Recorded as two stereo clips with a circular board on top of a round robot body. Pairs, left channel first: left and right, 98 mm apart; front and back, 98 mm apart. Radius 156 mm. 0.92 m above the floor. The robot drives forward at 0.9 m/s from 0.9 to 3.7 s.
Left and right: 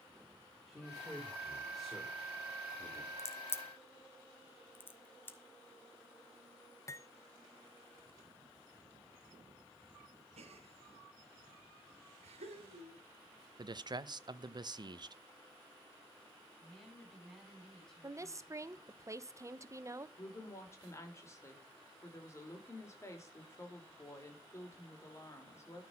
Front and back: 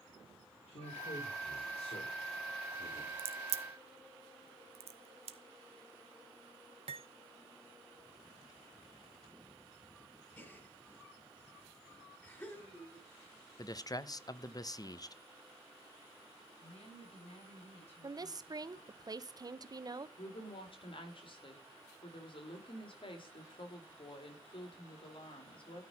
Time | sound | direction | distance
0.7 | a man speaking | straight ahead | 4.5 m
3.2 | a crack | 150° left | 1.0 m
6.9 | cutlery clinking | 155° left | 0.5 m
10.4 | a gasp | 75° right | 2.5 m
13.6 | a man speaking | 50° right | 1.0 m
16.6 | a woman speaking | 5° left | 8 m
18.0 | a woman speaking | 140° right | 1.2 m
20.2 | a woman speaking | 30° left | 4.5 m